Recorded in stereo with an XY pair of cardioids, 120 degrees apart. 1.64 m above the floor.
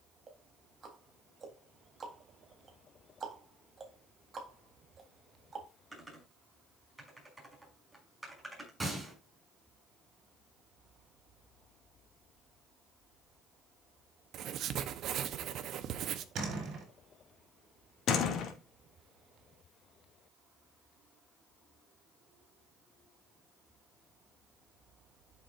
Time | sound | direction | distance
0.3 | ticking | 30° right | 3.5 m
5.9 | typing on a keyboard | 10° right | 6.5 m
8.8 | a gunshot | 15° right | 5.5 m
14.3 | writing | 65° right | 0.9 m
16.4 | a door slam | 60° right | 4.5 m
18.1 | a door slam | 65° left | 2.5 m